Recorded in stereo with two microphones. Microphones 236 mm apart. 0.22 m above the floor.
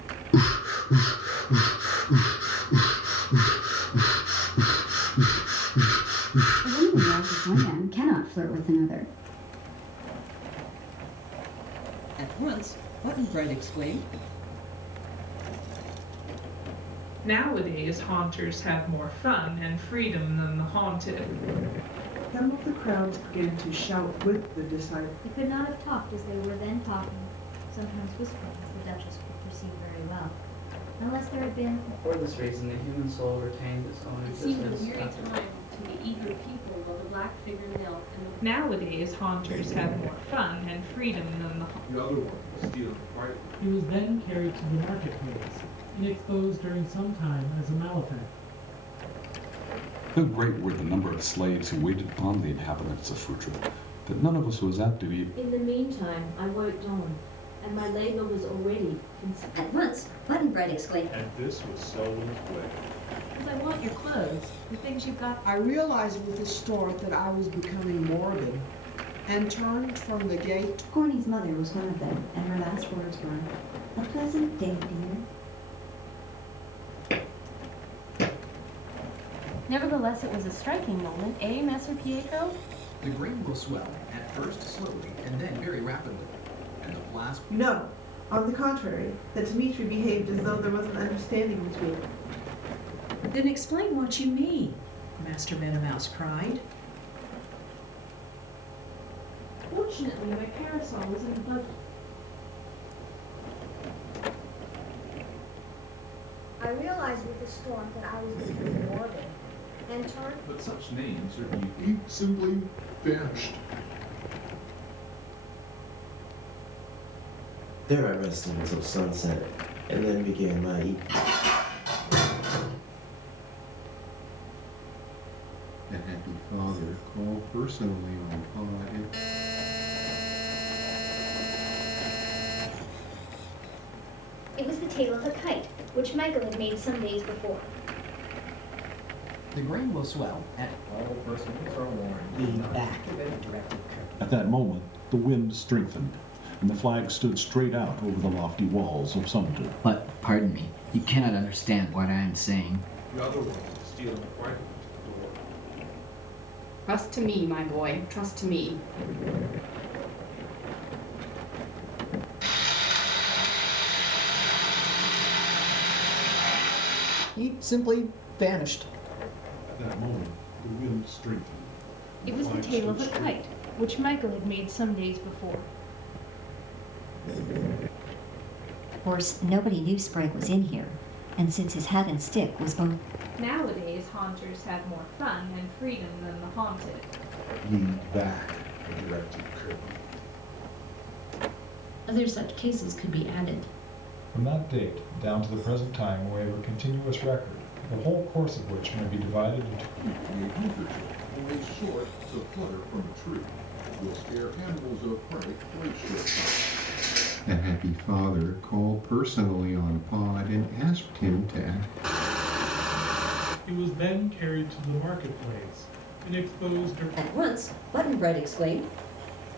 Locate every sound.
0.3 s breathing: 70° left (ahead or behind), 1.4 m
6.6 s a woman speaking: 10° right (ahead or behind), 1.1 m
12.2 s a woman speaking: 45° left (ahead or behind), 1.4 m
17.2 s a woman speaking: 45° left (ahead or behind), 3.5 m
22.3 s a woman speaking: 25° left (ahead or behind), 4 m
25.2 s a woman speaking: 30° left (ahead or behind), 2 m
32.0 s a man speaking: 5° right (ahead or behind), 4.5 m
34.2 s a woman speaking: 65° left (ahead or behind), 3.5 m
38.4 s a woman speaking: 5° left (ahead or behind), 4 m
41.9 s a man speaking: 45° left (ahead or behind), 2.5 m
43.6 s a man speaking: 65° left (ahead or behind), 4 m
50.2 s a man speaking: 25° left (ahead or behind), 1.1 m
55.4 s a woman speaking: 25° right (ahead or behind), 3 m
59.5 s a woman speaking: 65° left (ahead or behind), 3.5 m
61.1 s a man speaking: 15° left (ahead or behind), 1.1 m
63.3 s a woman speaking: 15° left (ahead or behind), 2.0 m
65.5 s a woman speaking: 40° left (ahead or behind), 1.4 m
70.9 s a woman speaking: 15° left (ahead or behind), 3.5 m
77.1 s a clap: 45° left (ahead or behind), 3 m
79.7 s a woman speaking: 10° left (ahead or behind), 1.4 m
83.0 s a man speaking: 40° right (ahead or behind), 2 m
87.5 s a woman speaking: 10° right (ahead or behind), 2.5 m
93.3 s a woman speaking: 45° left (ahead or behind), 1.7 m
99.7 s a woman speaking: 30° left (ahead or behind), 2.5 m
106.6 s a woman speaking: 5° right (ahead or behind), 4 m
110.5 s a man speaking: 20° left (ahead or behind), 2.5 m
111.8 s a woman speaking: 45° left (ahead or behind), 4 m
117.9 s a man speaking: 25° right (ahead or behind), 3.5 m
121.1 s dishes clattering: 70° left (ahead or behind), 3 m
125.9 s a man speaking: 40° right (ahead or behind), 2.5 m
129.1 s a buzzer: 40° left (ahead or behind), 1.2 m
134.6 s a woman speaking: 5° left (ahead or behind), 4.5 m
139.5 s a man speaking: 15° left (ahead or behind), 1.1 m
140.9 s a man speaking: 15° left (ahead or behind), 5 m
142.3 s a man speaking: 25° right (ahead or behind), 1.4 m
144.2 s a man speaking: 20° right (ahead or behind), 1.0 m
149.8 s a man speaking: 10° left (ahead or behind), 1.4 m
153.1 s a man speaking: centre (ahead or behind), 4 m
156.9 s a woman speaking: 5° left (ahead or behind), 4 m
162.4 s sawing: 40° left (ahead or behind), 1.1 m
167.4 s a woman speaking: 20° left (ahead or behind), 1.0 m
169.7 s a man speaking: 45° left (ahead or behind), 1.9 m
172.3 s a woman speaking: 20° left (ahead or behind), 1.4 m
179.1 s a woman speaking: 30° right (ahead or behind), 1.0 m
183.4 s a woman speaking: 10° right (ahead or behind), 3 m
187.6 s a man speaking: 25° left (ahead or behind), 3.5 m
192.1 s a woman speaking: 55° left (ahead or behind), 2 m
194.3 s a man speaking: 25° right (ahead or behind), 4.5 m
200.0 s a man speaking: 20° left (ahead or behind), 4.5 m
206.0 s crushing: 40° right (ahead or behind), 1.3 m
207.5 s a man speaking: 40° right (ahead or behind), 1.9 m
212.0 s crushing: 5° right (ahead or behind), 0.6 m
213.7 s a man speaking: 60° left (ahead or behind), 3 m
217.2 s a woman speaking: 20° right (ahead or behind), 4 m